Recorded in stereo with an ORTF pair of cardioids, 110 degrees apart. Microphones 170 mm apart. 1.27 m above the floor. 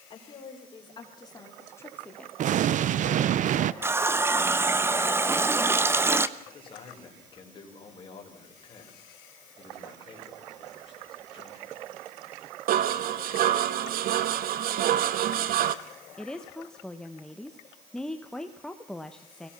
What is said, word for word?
Achilles is up to some of its tricks again. This Iron Man can do only automatic tasks. It is not capable of others. It is possible, young ladies. Nay, quite probable, I should say.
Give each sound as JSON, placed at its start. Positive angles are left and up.
{"t": 0.1, "sound": "a woman speaking", "azimuth_deg": 35, "distance_m": 5.5}
{"t": 2.4, "sound": "an explosion", "azimuth_deg": -50, "distance_m": 0.6}
{"t": 3.8, "sound": "a running tap", "azimuth_deg": -15, "distance_m": 0.8}
{"t": 6.4, "sound": "a man speaking", "azimuth_deg": 30, "distance_m": 6.0}
{"t": 12.7, "sound": "dishes clattering", "azimuth_deg": -70, "distance_m": 1.0}
{"t": 16.2, "sound": "a woman speaking", "azimuth_deg": 5, "distance_m": 1.1}